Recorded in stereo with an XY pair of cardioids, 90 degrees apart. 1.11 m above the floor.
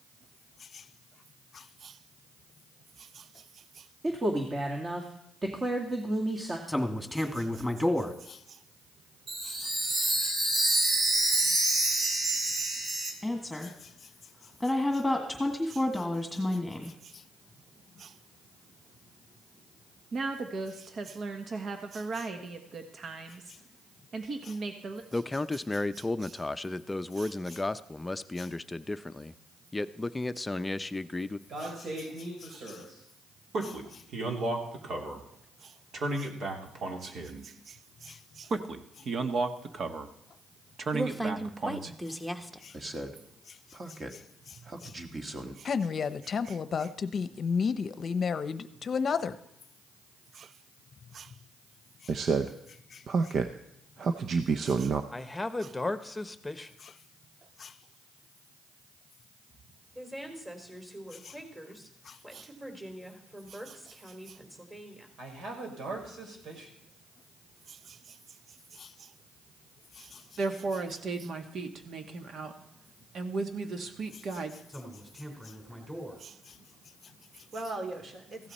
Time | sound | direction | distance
4.0 | a man speaking | 30° right | 2 m
6.7 | a man speaking | 5° left | 2.5 m
9.3 | a chime | 50° right | 3 m
13.2 | a woman speaking | 10° left | 1.9 m
20.1 | a woman speaking | 50° right | 1.4 m
25.1 | a man speaking | 20° left | 0.6 m
31.5 | a man speaking | 60° right | 4.5 m
33.5 | a man speaking | 60° right | 3 m
38.5 | a man speaking | 50° right | 1.5 m
40.9 | a woman speaking | straight ahead | 1.3 m
42.7 | a man speaking | 35° right | 2 m
45.6 | a woman speaking | 50° left | 0.8 m
52.1 | a man speaking | 55° right | 0.8 m
55.1 | a man speaking | 15° left | 1.1 m
60.0 | a woman speaking | 15° right | 4 m
65.2 | a man speaking | 70° right | 4.5 m
70.4 | a woman speaking | 60° right | 1.8 m
74.7 | a man speaking | 5° right | 4.5 m
77.5 | a woman speaking | 45° right | 3 m